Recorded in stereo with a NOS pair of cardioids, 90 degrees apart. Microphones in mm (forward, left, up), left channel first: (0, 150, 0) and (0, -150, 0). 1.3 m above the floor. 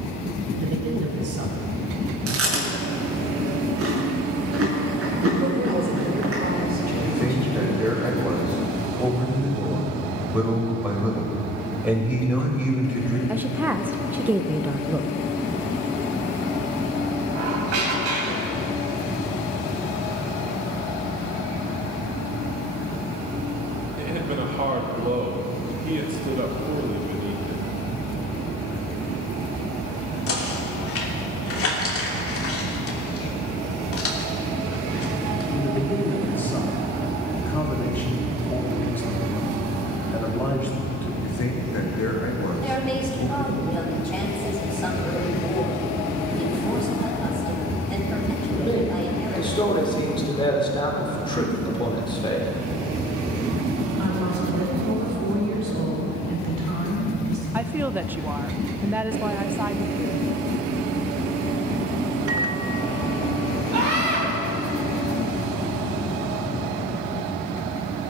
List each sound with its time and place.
0.5 s a man speaking: 50° right, 3.5 m
2.3 s chewing: 50° right, 5 m
5.4 s a woman speaking: 30° right, 5.5 m
7.0 s a man speaking: 5° right, 5.5 m
13.3 s a woman speaking: 5° right, 0.8 m
17.4 s a squeak: 60° right, 5 m
24.0 s a man speaking: 25° right, 2.5 m
30.3 s knocking: 45° left, 3 m
35.5 s a man speaking: 5° left, 3.5 m
41.2 s a man speaking: 50° left, 2.5 m
42.6 s a woman speaking: 5° left, 6.5 m
48.6 s a man speaking: 15° left, 3.5 m
54.0 s a woman speaking: 65° right, 4.5 m
57.5 s a woman speaking: 5° right, 0.7 m
62.3 s a microwave: 50° right, 0.9 m
63.7 s a scream: 65° right, 6 m